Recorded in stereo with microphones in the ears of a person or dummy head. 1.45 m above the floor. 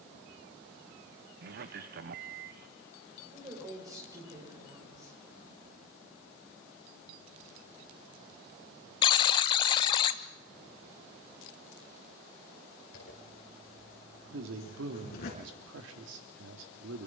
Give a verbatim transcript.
Nouveau Testament. The old stupid ones. It is a boon as precious as liberty.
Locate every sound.
1.4 s a man speaking: 55° right (ahead or behind), 1.0 m
3.3 s a woman speaking: 15° right (ahead or behind), 7 m
9.0 s a buzzer: 25° left (ahead or behind), 0.9 m
12.9 s a zipper: 55° left (ahead or behind), 4.5 m
14.3 s a man speaking: 80° right, 3 m